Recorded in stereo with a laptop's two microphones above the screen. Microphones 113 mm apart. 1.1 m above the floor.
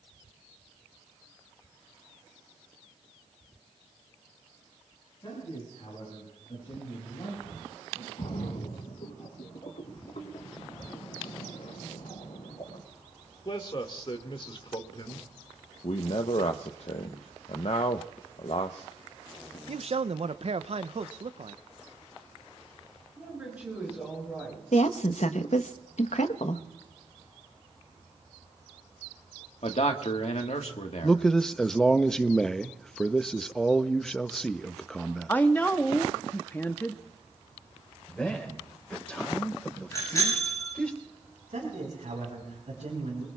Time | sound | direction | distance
5.2 | a man speaking | 40° left (ahead or behind) | 7 m
8.2 | a splash | 70° left (ahead or behind) | 2.5 m
13.4 | a man speaking | 45° left (ahead or behind) | 1.9 m
15.8 | a man speaking | 55° left (ahead or behind) | 0.7 m
19.7 | a man speaking | 55° right (ahead or behind) | 0.5 m
23.2 | a woman speaking | 10° right (ahead or behind) | 8 m
24.7 | a woman speaking | 70° left (ahead or behind) | 1.0 m
29.6 | a man speaking | 65° left (ahead or behind) | 1.4 m
31.0 | a man speaking | 5° left (ahead or behind) | 0.7 m
35.3 | a woman speaking | 15° left (ahead or behind) | 0.7 m
38.1 | a man speaking | 10° left (ahead or behind) | 4 m
39.9 | a bicycle bell | 30° left (ahead or behind) | 6.5 m
41.5 | a man speaking | 70° right (ahead or behind) | 4.5 m